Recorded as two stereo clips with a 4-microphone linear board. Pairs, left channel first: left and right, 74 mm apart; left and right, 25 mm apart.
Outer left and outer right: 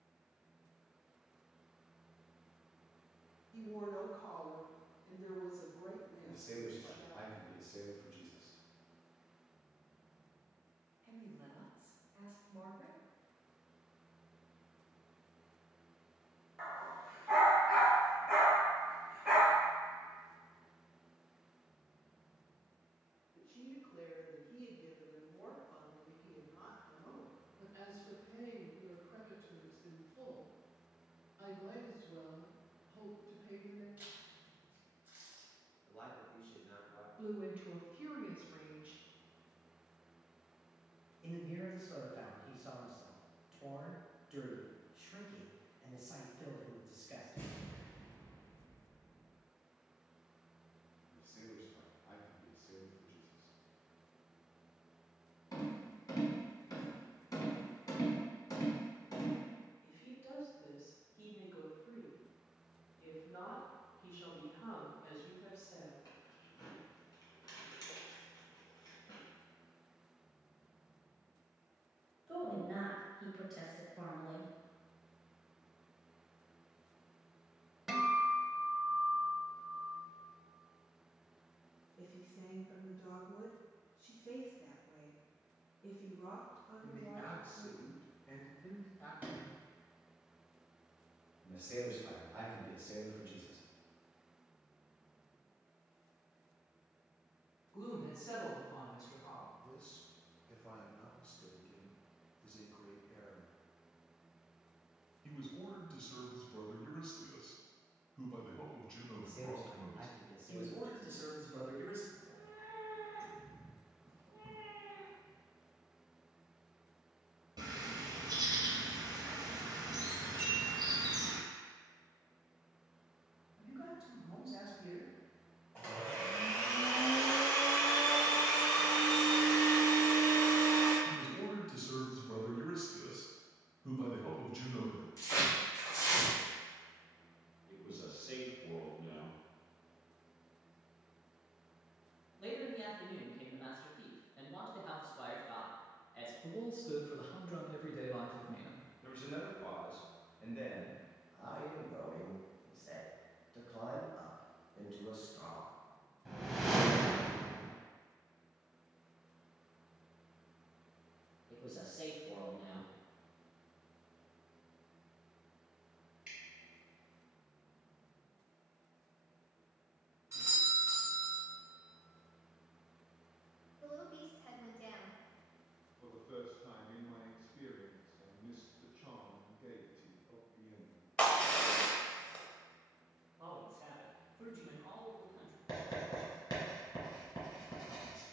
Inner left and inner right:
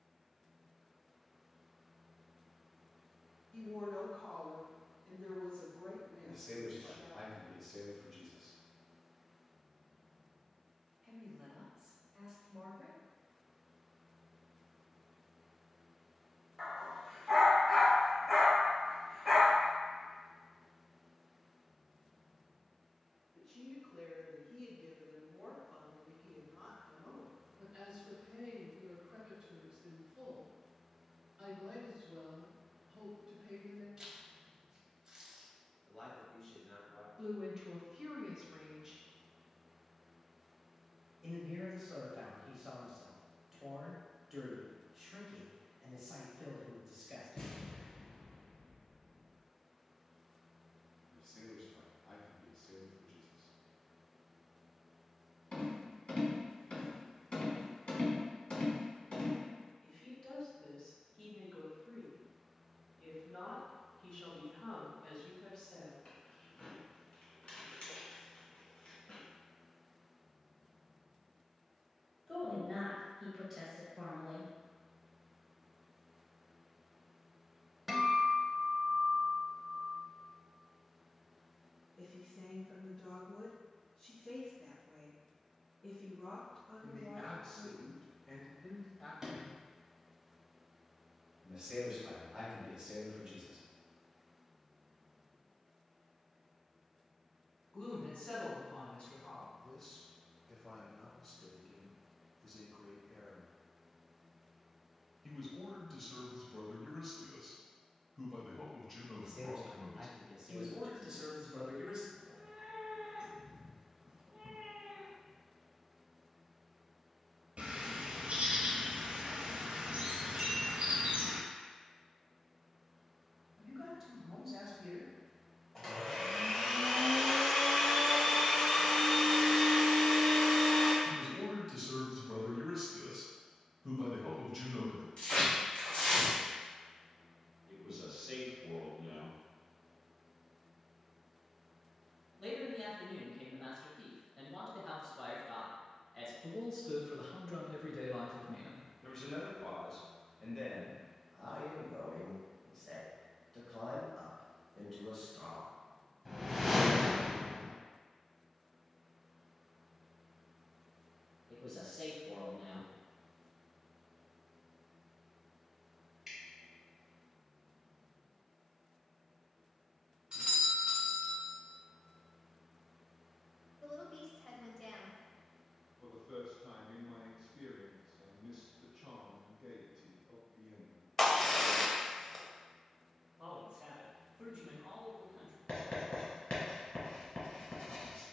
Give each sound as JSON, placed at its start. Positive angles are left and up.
{"t": 3.5, "sound": "a woman speaking", "side_deg": 55, "distance_m": 1.4}
{"t": 6.2, "sound": "a man speaking", "side_deg": 5, "distance_m": 1.6}
{"t": 11.0, "sound": "a woman speaking", "side_deg": -25, "distance_m": 1.3}
{"t": 16.6, "sound": "a dog barking", "side_deg": -5, "distance_m": 1.5}
{"t": 23.3, "sound": "a woman speaking", "side_deg": 20, "distance_m": 1.2}
{"t": 27.6, "sound": "a woman speaking", "side_deg": -40, "distance_m": 1.6}
{"t": 34.0, "sound": "a zipper", "side_deg": -25, "distance_m": 0.9}
{"t": 35.9, "sound": "a man speaking", "side_deg": 15, "distance_m": 1.2}
{"t": 37.2, "sound": "a woman speaking", "side_deg": -20, "distance_m": 1.0}
{"t": 41.2, "sound": "a man speaking", "side_deg": -10, "distance_m": 1.3}
{"t": 47.4, "sound": "an explosion", "side_deg": 30, "distance_m": 1.1}
{"t": 51.1, "sound": "a man speaking", "side_deg": 25, "distance_m": 1.4}
{"t": 55.5, "sound": "a rattle", "side_deg": 55, "distance_m": 1.1}
{"t": 59.8, "sound": "a woman speaking", "side_deg": 35, "distance_m": 1.6}
{"t": 66.0, "sound": "keys jangling", "side_deg": 65, "distance_m": 1.5}
{"t": 72.3, "sound": "a woman speaking", "side_deg": 0, "distance_m": 1.0}
{"t": 77.9, "sound": "a guitar", "side_deg": -5, "distance_m": 0.6}
{"t": 82.0, "sound": "a woman speaking", "side_deg": 35, "distance_m": 2.0}
{"t": 86.8, "sound": "a man speaking", "side_deg": 25, "distance_m": 1.0}
{"t": 89.2, "sound": "a sliding door", "side_deg": -20, "distance_m": 0.9}
{"t": 91.4, "sound": "a man speaking", "side_deg": -25, "distance_m": 1.7}
{"t": 97.7, "sound": "a woman speaking", "side_deg": 55, "distance_m": 1.6}
{"t": 99.6, "sound": "a man speaking", "side_deg": 15, "distance_m": 1.2}
{"t": 105.2, "sound": "a man speaking", "side_deg": 10, "distance_m": 0.9}
{"t": 109.1, "sound": "a man speaking", "side_deg": -30, "distance_m": 1.3}
{"t": 110.5, "sound": "a man speaking", "side_deg": -35, "distance_m": 1.2}
{"t": 112.1, "sound": "a cat meowing", "side_deg": -40, "distance_m": 0.9}
{"t": 117.6, "sound": "a bird", "side_deg": -70, "distance_m": 1.1}
{"t": 120.4, "sound": "a bell", "side_deg": 10, "distance_m": 1.0}
{"t": 123.6, "sound": "a man speaking", "side_deg": -10, "distance_m": 1.5}
{"t": 125.8, "sound": "a blender", "side_deg": 20, "distance_m": 1.5}
{"t": 131.1, "sound": "a man speaking", "side_deg": 5, "distance_m": 1.4}
{"t": 135.2, "sound": "tearing paper", "side_deg": 50, "distance_m": 1.6}
{"t": 137.7, "sound": "a man speaking", "side_deg": -25, "distance_m": 1.1}
{"t": 142.4, "sound": "a man speaking", "side_deg": 15, "distance_m": 1.2}
{"t": 146.4, "sound": "a man speaking", "side_deg": 20, "distance_m": 0.9}
{"t": 149.0, "sound": "a man speaking", "side_deg": 20, "distance_m": 0.9}
{"t": 151.3, "sound": "a man speaking", "side_deg": 5, "distance_m": 1.1}
{"t": 156.2, "sound": "a whoosh", "side_deg": 0, "distance_m": 0.7}
{"t": 161.5, "sound": "a man speaking", "side_deg": 15, "distance_m": 1.0}
{"t": 166.3, "sound": "dripping", "side_deg": -15, "distance_m": 1.2}
{"t": 170.3, "sound": "a doorbell", "side_deg": -40, "distance_m": 1.8}
{"t": 173.8, "sound": "a woman speaking", "side_deg": 20, "distance_m": 0.9}
{"t": 176.0, "sound": "a man speaking", "side_deg": -10, "distance_m": 0.9}
{"t": 181.2, "sound": "a crack", "side_deg": 15, "distance_m": 0.6}
{"t": 183.4, "sound": "a man speaking", "side_deg": -30, "distance_m": 1.2}
{"t": 185.7, "sound": "writing", "side_deg": 75, "distance_m": 1.5}